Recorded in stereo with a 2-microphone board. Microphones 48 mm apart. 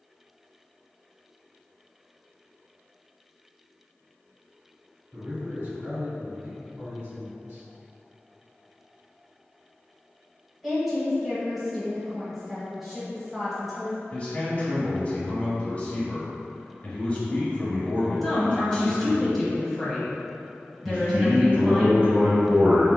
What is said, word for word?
The river is crowded with big parties and boats. Then Jimmy Scarecrow stood in the cornerstone and shook the stops until his His hand trembled as he hung up the receiver, and he was weak from the organ Dumb, watching aren't you staring. stupid to be afraid? There is no He decline. drove on board.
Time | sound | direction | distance
5.1 | a man speaking | 60° right (ahead or behind) | 1.9 m
10.6 | a woman speaking | 10° right (ahead or behind) | 1.1 m
14.1 | a man speaking | 25° left (ahead or behind) | 1.5 m
18.2 | a woman speaking | 5° left (ahead or behind) | 1.0 m
20.9 | a man speaking | 35° right (ahead or behind) | 1.9 m